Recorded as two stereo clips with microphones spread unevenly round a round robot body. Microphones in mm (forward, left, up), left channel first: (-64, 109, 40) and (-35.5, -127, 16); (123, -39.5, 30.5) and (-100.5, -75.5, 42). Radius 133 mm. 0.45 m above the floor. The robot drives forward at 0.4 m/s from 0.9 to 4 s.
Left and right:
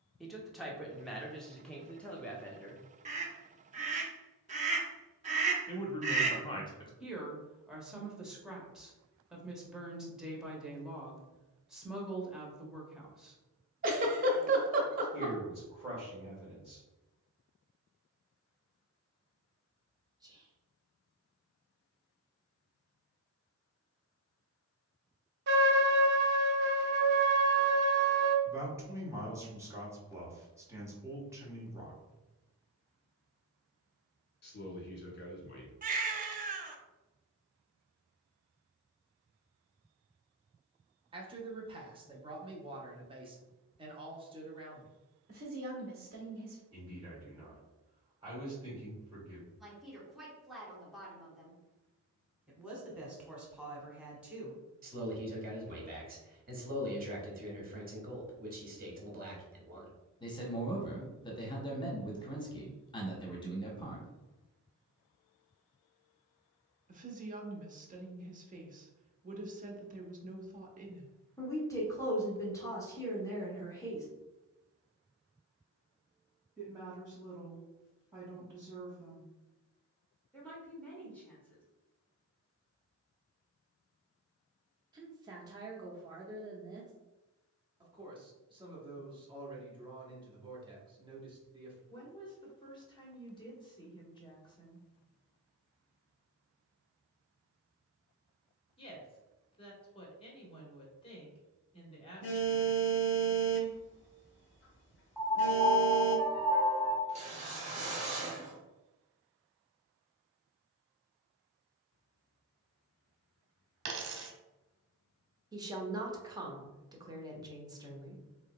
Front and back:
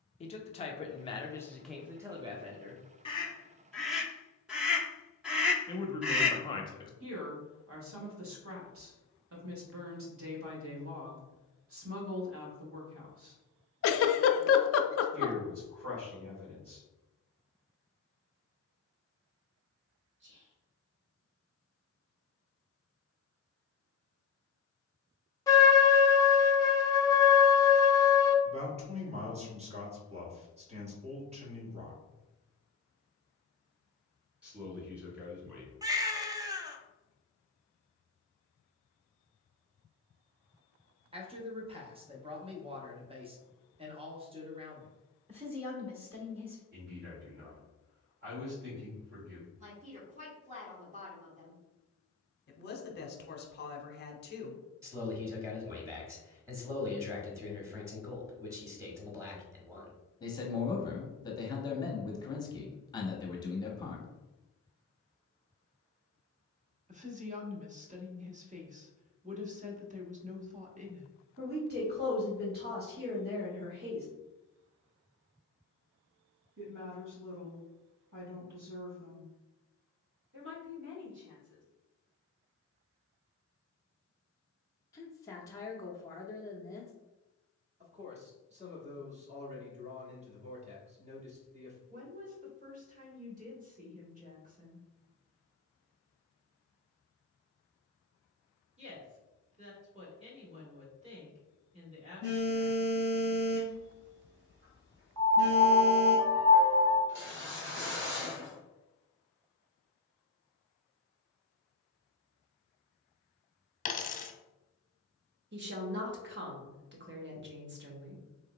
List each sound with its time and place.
0.2 s a man speaking: 5° right, 0.7 m; by 2.8 s 175° right, 0.8 m
3.0 s a scream: 45° right, 0.9 m; by 6.4 s 85° right, 0.8 m
5.7 s a man speaking: 35° left, 0.7 m
7.0 s a woman speaking: 170° right, 1.4 m
13.8 s a giggle: 25° right, 0.5 m
15.1 s a man speaking: 165° right, 1.9 m
20.2 s whispering: 150° right, 1.4 m
25.5 s a trumpet: 60° right, 0.7 m
28.4 s a man speaking: 140° right, 1.3 m
34.4 s a man speaking: 105° left, 1.3 m
35.8 s a baby crying: 100° right, 0.7 m
41.1 s a man speaking: 120° right, 0.8 m
45.3 s a woman speaking: 110° right, 1.3 m
46.7 s a man speaking: 145° right, 1.8 m
49.6 s a woman speaking: 160° right, 1.4 m
52.5 s a man speaking: 5° right, 1.0 m
54.8 s a man speaking: 95° right, 1.6 m
60.2 s a man speaking: 40° left, 0.9 m
66.9 s a woman speaking: 120° right, 1.0 m
71.4 s a woman speaking: 175° left, 1.2 m
76.6 s a woman speaking: 155° right, 2.0 m
80.3 s a woman speaking: 175° right, 2.0 m
84.9 s a woman speaking: 45° right, 0.7 m
87.8 s a man speaking: 130° right, 1.4 m
91.9 s a woman speaking: 165° left, 1.5 m
98.8 s a woman speaking: 155° left, 1.4 m
102.2 s a phone buzzing: 140° left, 1.0 m
105.2 s a piano: 175° right, 1.8 m
107.1 s a whoosh: 140° right, 1.4 m
113.8 s a dropped coin: 45° right, 0.9 m
115.5 s a woman speaking: 150° right, 1.0 m